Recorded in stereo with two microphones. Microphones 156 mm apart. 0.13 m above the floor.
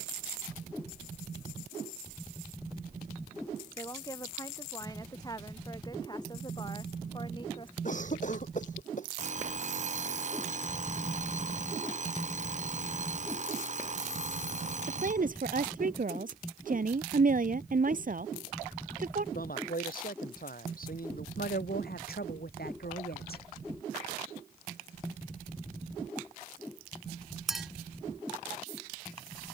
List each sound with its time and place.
3.8 s a woman speaking: 20° left (ahead or behind); by 7.8 s 30° left (ahead or behind)
7.8 s a cough: 55° left (ahead or behind)
9.2 s an alarm clock: 50° right (ahead or behind)
14.9 s a woman speaking: 60° right (ahead or behind)
19.4 s a man speaking: 65° left (ahead or behind)
21.4 s a woman speaking: 80° left
27.5 s a clink: centre (ahead or behind)